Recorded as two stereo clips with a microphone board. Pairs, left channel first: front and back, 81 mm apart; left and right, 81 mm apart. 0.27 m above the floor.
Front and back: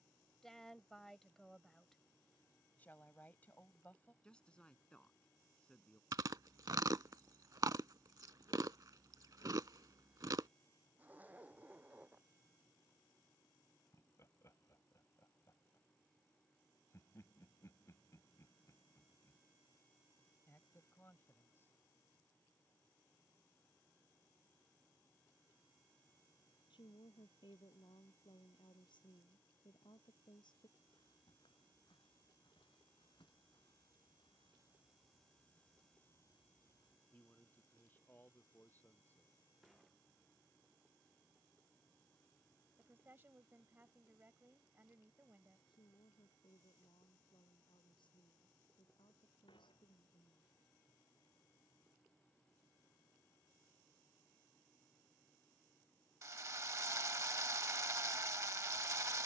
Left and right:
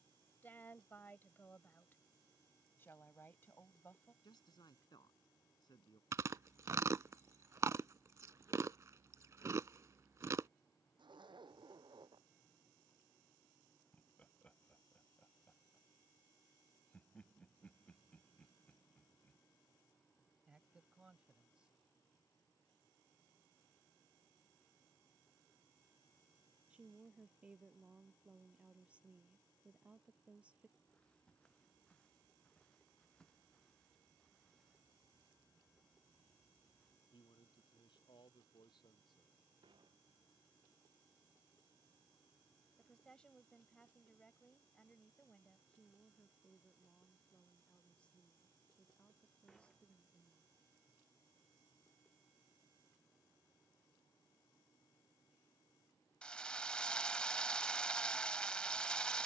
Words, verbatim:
stand by to go about. Shall I write to old Buffle? Just as I thought, said the old. Act of confidence. She wore her favorite long flowing outer sleeve without the close fit. He wanted to finish all before sunset. The procession was then passing directly underneath the window. She wore her favorite long flowing outer sleeve without the close fitting inner.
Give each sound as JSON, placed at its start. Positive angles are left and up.
{"t": 0.4, "sound": "a woman speaking", "azimuth_deg": 75}
{"t": 2.8, "sound": "a woman speaking", "azimuth_deg": 50}
{"t": 4.2, "sound": "a man speaking", "azimuth_deg": 80}
{"t": 6.1, "sound": "chewing", "azimuth_deg": -140}
{"t": 11.0, "sound": "a zipper", "azimuth_deg": -110}
{"t": 13.9, "sound": "laughter", "azimuth_deg": 25}
{"t": 20.5, "sound": "a man speaking", "azimuth_deg": -20}
{"t": 26.7, "sound": "a woman speaking", "azimuth_deg": -15}
{"t": 30.8, "sound": "footsteps", "azimuth_deg": 15}
{"t": 37.1, "sound": "a man speaking", "azimuth_deg": 70}
{"t": 39.6, "sound": "dishes clattering", "azimuth_deg": -90}
{"t": 42.8, "sound": "a woman speaking", "azimuth_deg": 160}
{"t": 45.7, "sound": "a woman speaking", "azimuth_deg": 15}
{"t": 49.5, "sound": "dishes clattering", "azimuth_deg": 5}
{"t": 56.2, "sound": "a drill", "azimuth_deg": 165}